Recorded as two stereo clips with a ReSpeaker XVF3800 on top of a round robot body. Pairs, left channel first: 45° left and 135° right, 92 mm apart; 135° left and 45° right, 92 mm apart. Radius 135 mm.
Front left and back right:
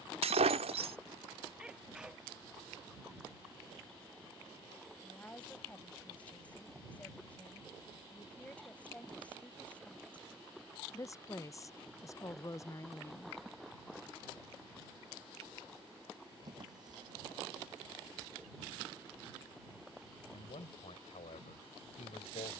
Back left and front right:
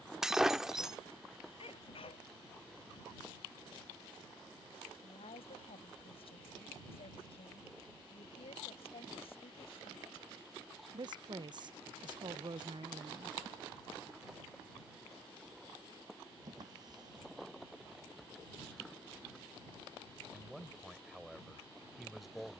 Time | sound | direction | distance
0.2 | breaking glass | 130° right | ?
1.6 | a sneeze | 145° left | ?
5.0 | a woman speaking | 120° left | ?
10.9 | a woman speaking | 10° right | ?
16.4 | a drawer | 90° right | ?
20.3 | a man speaking | 45° left | ?